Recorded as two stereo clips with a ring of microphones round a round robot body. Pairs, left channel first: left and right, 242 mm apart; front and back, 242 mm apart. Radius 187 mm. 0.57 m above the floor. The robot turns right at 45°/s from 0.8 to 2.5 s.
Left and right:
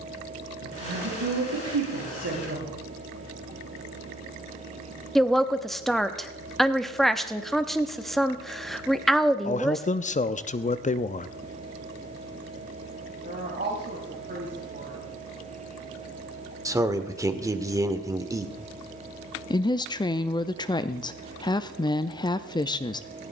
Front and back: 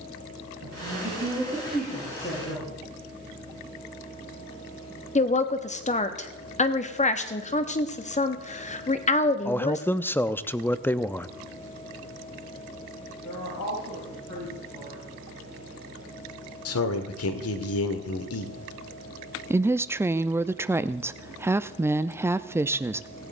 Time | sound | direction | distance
0.6 | a woman speaking | 125° right | 9 m
5.2 | a woman speaking | 5° left | 1.2 m
9.4 | a man speaking | 75° left | 0.7 m
13.2 | a woman speaking | 45° right | 3.5 m
16.6 | a man speaking | 15° right | 1.7 m
19.5 | a woman speaking | 120° left | 0.6 m